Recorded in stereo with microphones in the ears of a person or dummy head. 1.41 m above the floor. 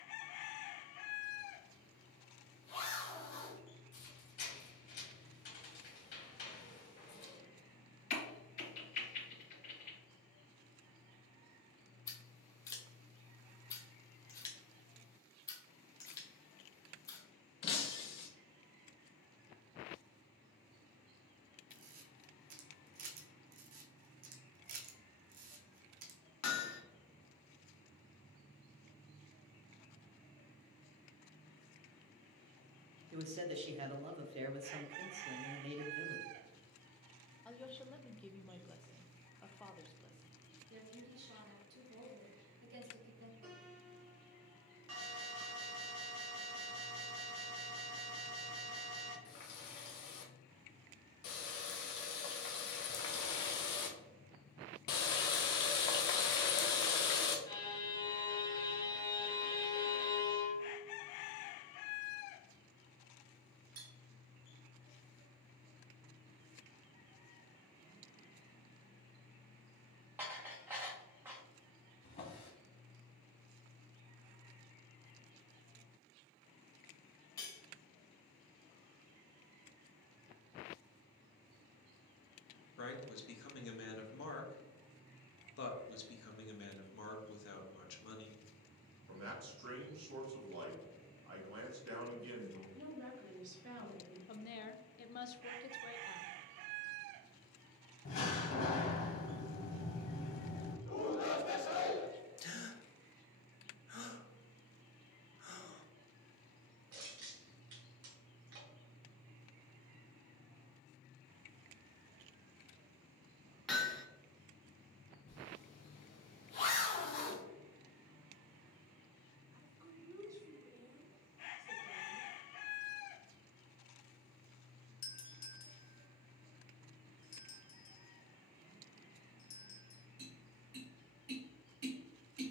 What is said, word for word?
It was said that she had a love affair with some princeling in her native village. Alyosha, let me give you my blessing, a father's blessing. Your beauty shone out too boldly against the people. Bright was becoming a man of mark, but was becoming a man of mark without much money. From that strange source of light, I glanced down again. No record is found. From there, it must work its way out.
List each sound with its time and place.
1.4 s a zipper: 30° left (ahead or behind), 1.7 m
3.9 s a squeak: 40° left (ahead or behind), 1.3 m
8.1 s a crack: 40° left (ahead or behind), 1.8 m
12.1 s scissors: 20° left (ahead or behind), 0.9 m
17.6 s breaking glass: 35° left (ahead or behind), 0.7 m
21.7 s a camera shutter: 45° right (ahead or behind), 0.8 m
26.4 s hammering: 80° left, 0.9 m
33.1 s a man speaking: 30° right (ahead or behind), 0.7 m
37.5 s a woman speaking: 5° left (ahead or behind), 0.5 m
40.7 s a woman speaking: 60° right (ahead or behind), 1.5 m
43.4 s a piano: 35° right (ahead or behind), 1.2 m
44.9 s an alarm: 85° right, 2 m
49.2 s a running tap: 60° left (ahead or behind), 1.3 m
52.9 s a running tap: 25° left (ahead or behind), 0.6 m
57.5 s a violin: 20° left (ahead or behind), 0.8 m
63.8 s cutlery clinking: 50° right (ahead or behind), 2 m
70.2 s dishes clattering: 5° right (ahead or behind), 0.6 m
72.0 s a drawer: 35° left (ahead or behind), 1.1 m
77.4 s cutlery clinking: 20° left (ahead or behind), 1.2 m
82.8 s a man speaking: 60° left (ahead or behind), 1.1 m
89.1 s a man speaking: 80° right, 1.7 m
92.8 s a woman speaking: 45° right (ahead or behind), 1.9 m
94.3 s a woman speaking: 50° left (ahead or behind), 0.5 m
98.0 s a door slam: 40° left (ahead or behind), 1.0 m
100.9 s a shout: 90° left, 1.4 m
102.4 s a gasp: 70° left (ahead or behind), 1.0 m
106.9 s crushing: 55° right (ahead or behind), 1.9 m
113.7 s hammering: centre (ahead or behind), 1.2 m
115.3 s a zipper: 40° left (ahead or behind), 2 m
119.5 s a woman speaking: 15° right (ahead or behind), 1.2 m
125.0 s a doorbell: 40° left (ahead or behind), 0.8 m
130.2 s tapping: 50° right (ahead or behind), 1.8 m